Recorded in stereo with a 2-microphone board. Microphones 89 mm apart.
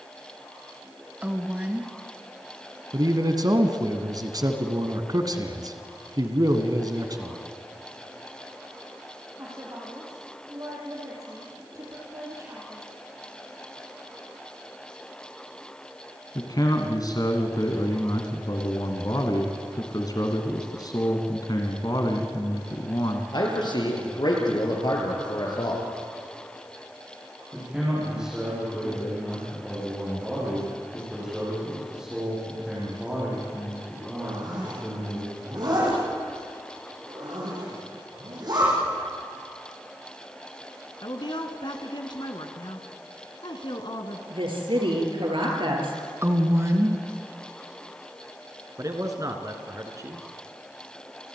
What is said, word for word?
oh one. But even its own flavor is acceptable in our cook's hands. He really is excellent. It cannot be said that they are united by the one body, because rather it is the soul-contained body in which is one. I perceive a great deal of hard work for us all. It cannot be said that they are united by the one body, because rather it is the soul-contained body in which is one. I will be off back again to my work now. I feel all the... The city, Caracas. oh one. But it was not left for her to choose.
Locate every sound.
1.2 s a woman speaking: 15° right (ahead or behind), 1.3 m
2.9 s a man speaking: 45° right (ahead or behind), 2.0 m
9.4 s a woman speaking: 35° right (ahead or behind), 5 m
16.4 s a man speaking: 45° left (ahead or behind), 2 m
23.3 s a man speaking: 55° left (ahead or behind), 4.5 m
27.5 s a man speaking: 5° right (ahead or behind), 9.5 m
34.2 s a zipper: 50° right (ahead or behind), 8 m
41.0 s a woman speaking: 60° left (ahead or behind), 1.7 m
44.3 s a woman speaking: 70° right (ahead or behind), 5 m
46.2 s a woman speaking: 30° right (ahead or behind), 1.7 m
48.8 s a man speaking: 40° right (ahead or behind), 2 m